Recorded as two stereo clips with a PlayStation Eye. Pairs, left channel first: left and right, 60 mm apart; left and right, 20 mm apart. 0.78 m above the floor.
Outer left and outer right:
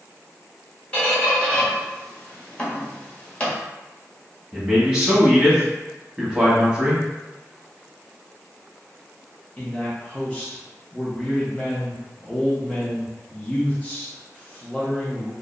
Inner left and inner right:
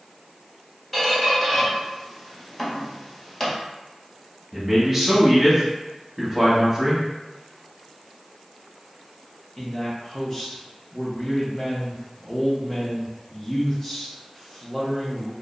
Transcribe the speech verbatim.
"It may be so, Edith," replied Humphrey. In that host were bearded men, old men, youths, fluttering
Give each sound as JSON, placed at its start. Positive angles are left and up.
{"t": 0.9, "sound": "a squeak", "side_deg": 20, "distance_m": 0.7}
{"t": 4.5, "sound": "a man speaking", "side_deg": -15, "distance_m": 0.9}
{"t": 9.6, "sound": "a man speaking", "side_deg": 20, "distance_m": 0.6}